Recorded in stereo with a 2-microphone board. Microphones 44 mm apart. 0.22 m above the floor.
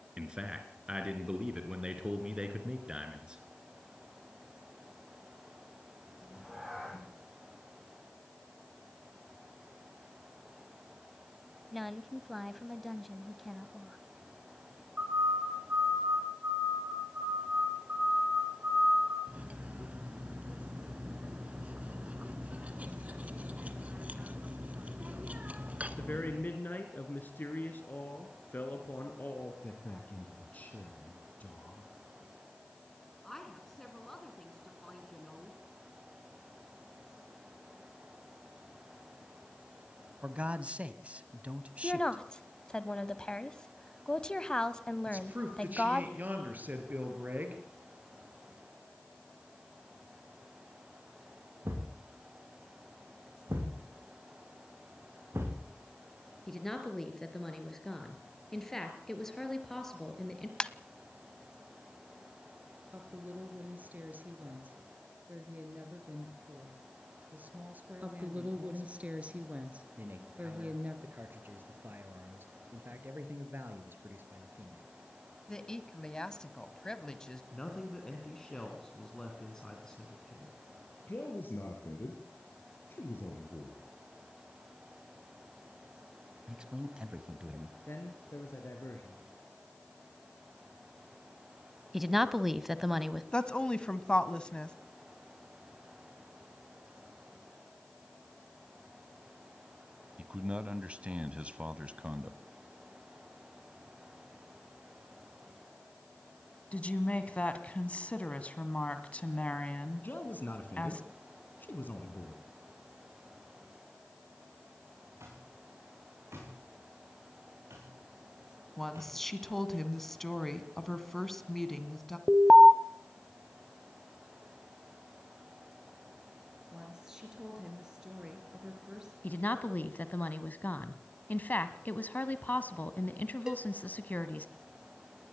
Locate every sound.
0.2 s a man speaking: 20° right (ahead or behind), 3 m
6.2 s a cat meowing: 5° right (ahead or behind), 8 m
11.7 s a woman speaking: centre (ahead or behind), 1.1 m
15.0 s a siren: 50° right (ahead or behind), 8.5 m; by 19.2 s 40° right (ahead or behind), 7 m
19.3 s cutlery clinking: 35° right (ahead or behind), 1.6 m
26.0 s a man speaking: 45° left (ahead or behind), 3 m
29.6 s a man speaking: 35° left (ahead or behind), 2.0 m
33.2 s a woman speaking: 10° left (ahead or behind), 3 m
40.2 s a man speaking: 30° right (ahead or behind), 1.1 m
41.8 s a woman speaking: 20° left (ahead or behind), 1.1 m
45.1 s a man speaking: 40° right (ahead or behind), 4.5 m
51.6 s a thud: 65° right (ahead or behind), 5 m
56.5 s a woman speaking: 10° left (ahead or behind), 4 m
60.6 s a ringtone: 20° left (ahead or behind), 0.7 m
62.9 s a woman speaking: 40° right (ahead or behind), 3.5 m
68.0 s a woman speaking: 30° right (ahead or behind), 3 m
70.0 s a man speaking: 50° right (ahead or behind), 3 m
75.5 s a woman speaking: 15° left (ahead or behind), 1.5 m
77.5 s a man speaking: 15° left (ahead or behind), 3 m
81.1 s a man speaking: 45° left (ahead or behind), 4 m
86.5 s a man speaking: 20° right (ahead or behind), 1.2 m
87.9 s a man speaking: 65° left (ahead or behind), 3 m
91.9 s a woman speaking: 5° right (ahead or behind), 1.1 m
93.3 s a woman speaking: 20° left (ahead or behind), 1.2 m
100.2 s a man speaking: 30° right (ahead or behind), 1.1 m
106.7 s a woman speaking: 30° left (ahead or behind), 2.0 m
110.0 s a man speaking: 45° left (ahead or behind), 2.5 m
115.2 s an alarm clock: 85° right, 8.5 m
118.8 s a woman speaking: 5° left (ahead or behind), 2 m
122.3 s an alarm: 20° right (ahead or behind), 0.9 m
126.7 s a woman speaking: 15° right (ahead or behind), 3.5 m
129.2 s a woman speaking: 40° left (ahead or behind), 1.4 m
133.5 s a cowbell: 15° right (ahead or behind), 1.2 m